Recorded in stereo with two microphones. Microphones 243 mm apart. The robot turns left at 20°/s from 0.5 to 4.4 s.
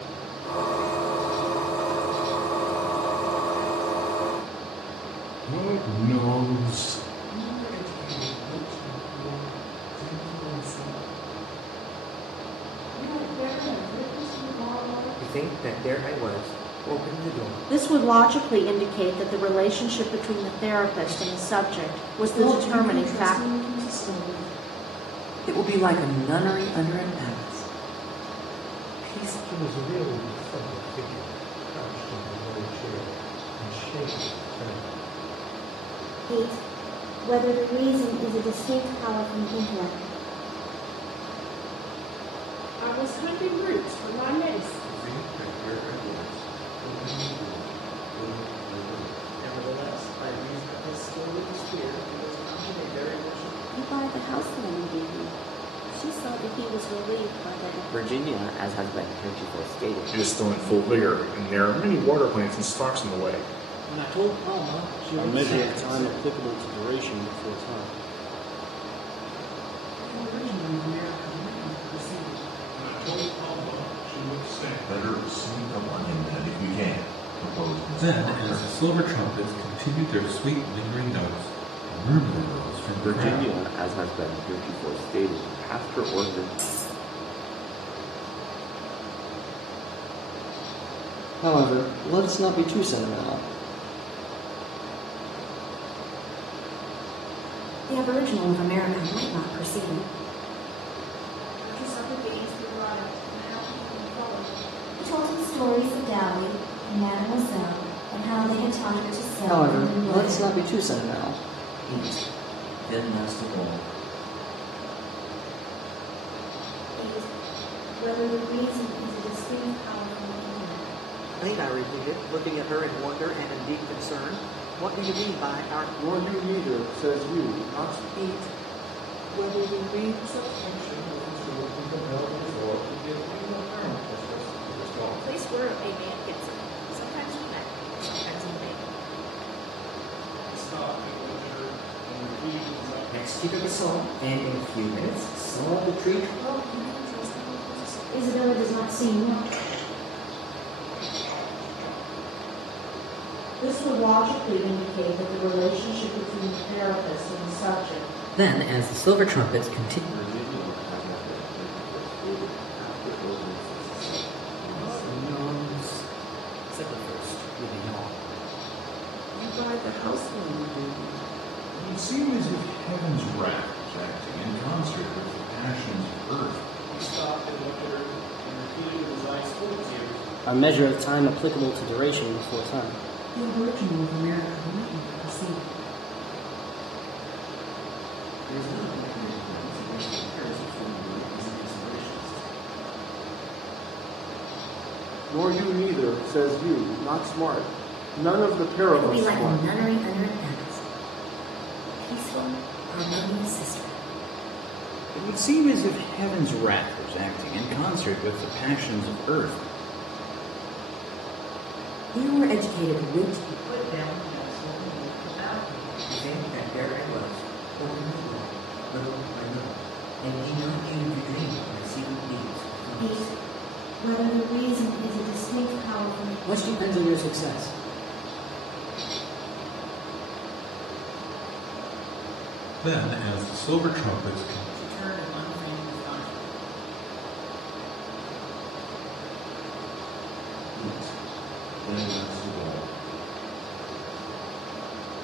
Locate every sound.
5.5 s a man speaking: 35° left (ahead or behind), 1.2 m
7.3 s a woman speaking: 40° left (ahead or behind), 3 m
13.0 s a woman speaking: 20° right (ahead or behind), 3.5 m
15.2 s a man speaking: centre (ahead or behind), 1.3 m
17.7 s a woman speaking: centre (ahead or behind), 0.9 m
22.4 s a woman speaking: 35° left (ahead or behind), 1.6 m
25.5 s a woman speaking: 10° left (ahead or behind), 1.1 m
29.5 s a man speaking: 5° left (ahead or behind), 1.3 m
36.3 s a woman speaking: 15° right (ahead or behind), 1.0 m
42.8 s a woman speaking: 45° left (ahead or behind), 1.5 m
44.9 s a man speaking: 45° right (ahead or behind), 3.5 m
49.4 s a man speaking: 50° right (ahead or behind), 1.3 m
53.7 s a woman speaking: 20° left (ahead or behind), 0.8 m
57.9 s a man speaking: centre (ahead or behind), 0.9 m
60.1 s a man speaking: centre (ahead or behind), 1.3 m
63.9 s a man speaking: 30° right (ahead or behind), 1.0 m
65.2 s a man speaking: 25° right (ahead or behind), 0.7 m
70.0 s a woman speaking: 60° right (ahead or behind), 6 m
72.7 s a man speaking: 60° right (ahead or behind), 4 m
74.8 s a man speaking: 15° left (ahead or behind), 2.5 m
78.0 s a man speaking: 55° right (ahead or behind), 3 m
83.0 s a man speaking: centre (ahead or behind), 1.0 m
86.6 s cutlery clinking: 10° left (ahead or behind), 1.3 m
91.4 s a man speaking: 25° left (ahead or behind), 0.9 m
97.9 s a woman speaking: 5° left (ahead or behind), 1.6 m
101.6 s a woman speaking: 40° left (ahead or behind), 6.5 m
105.0 s a woman speaking: 15° left (ahead or behind), 4.5 m
109.5 s a man speaking: 15° left (ahead or behind), 1.0 m
111.9 s a man speaking: 40° left (ahead or behind), 4 m
117.0 s a woman speaking: 65° left (ahead or behind), 2.0 m
121.4 s a man speaking: 15° right (ahead or behind), 1.1 m
126.0 s a man speaking: 15° right (ahead or behind), 1.2 m
128.2 s a woman speaking: 35° right (ahead or behind), 0.8 m
130.2 s a man speaking: 50° right (ahead or behind), 5.5 m
135.1 s a woman speaking: 40° right (ahead or behind), 1.2 m
140.5 s a man speaking: 15° right (ahead or behind), 5.5 m
143.1 s a man speaking: 50° left (ahead or behind), 1.6 m
146.4 s a woman speaking: 15° right (ahead or behind), 2 m
148.1 s a woman speaking: 50° left (ahead or behind), 1.5 m
149.4 s a squeak: 40° right (ahead or behind), 6 m
153.6 s a woman speaking: 40° left (ahead or behind), 2 m
158.4 s a man speaking: 50° right (ahead or behind), 1.1 m
160.1 s a man speaking: 75° left (ahead or behind), 4.5 m
164.7 s a man speaking: 10° right (ahead or behind), 1.4 m
169.3 s a woman speaking: 55° right (ahead or behind), 1.3 m
171.7 s a man speaking: 25° left (ahead or behind), 2.5 m
176.9 s a man speaking: 70° left (ahead or behind), 6.5 m
180.5 s a man speaking: 20° left (ahead or behind), 0.8 m
183.3 s a woman speaking: 60° right (ahead or behind), 6 m
188.5 s a man speaking: 75° left (ahead or behind), 5.5 m
195.3 s a man speaking: 15° right (ahead or behind), 1.3 m
198.9 s a woman speaking: 60° right (ahead or behind), 1.7 m
205.2 s a man speaking: 35° left (ahead or behind), 1.1 m
212.1 s a woman speaking: 10° right (ahead or behind), 1.4 m
213.5 s a woman speaking: 75° left (ahead or behind), 3.5 m
216.1 s a man speaking: 60° left (ahead or behind), 4.5 m
223.0 s a woman speaking: 55° left (ahead or behind), 5.5 m
226.4 s a man speaking: 15° left (ahead or behind), 1.4 m
232.8 s a man speaking: 65° left (ahead or behind), 1.8 m
234.7 s a man speaking: 15° right (ahead or behind), 3 m
240.8 s a man speaking: 15° right (ahead or behind), 4.5 m